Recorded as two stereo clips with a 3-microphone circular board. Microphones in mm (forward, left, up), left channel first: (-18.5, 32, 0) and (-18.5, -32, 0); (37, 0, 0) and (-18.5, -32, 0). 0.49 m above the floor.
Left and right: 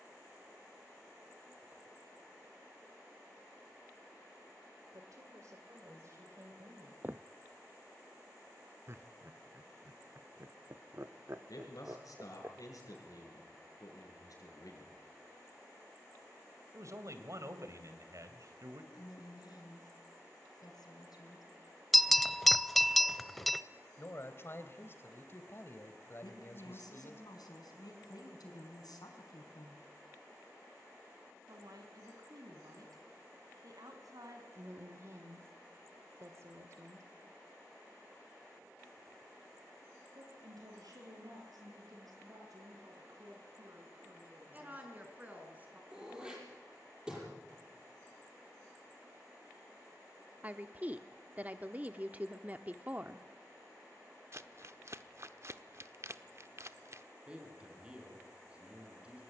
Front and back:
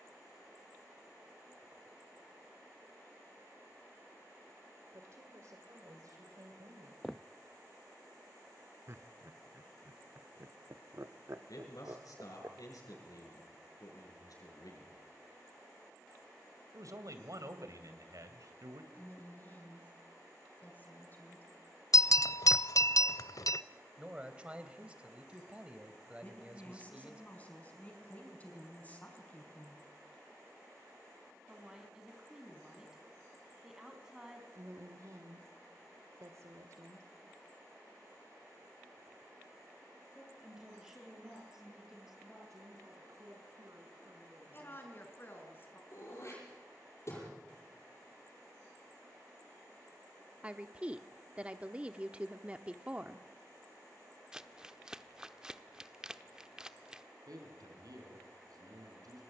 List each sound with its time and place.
4.9 s a woman speaking: 115° right, 1.8 m; by 6.9 s 130° right, 3 m
7.0 s footsteps: 60° right, 0.6 m
8.9 s laughter: 125° right, 1.0 m
11.5 s a man speaking: 60° left, 7.5 m
16.7 s a man speaking: 125° right, 2.5 m
18.9 s a woman speaking: 90° left, 5.5 m
21.9 s a bell: straight ahead, 0.6 m
24.0 s a man speaking: 140° left, 2 m
26.2 s a woman speaking: 100° left, 5.5 m
31.5 s a woman speaking: 70° right, 4.5 m
34.5 s a woman speaking: 125° right, 1.9 m
40.1 s a woman speaking: 65° right, 8.5 m
42.5 s a woman speaking: 115° right, 4.5 m
44.5 s a woman speaking: 25° right, 4.5 m
45.9 s throat clearing: 15° right, 10 m
50.4 s a woman speaking: 105° right, 0.8 m
54.3 s crumpling: 70° right, 0.8 m
57.3 s a man speaking: 165° right, 6 m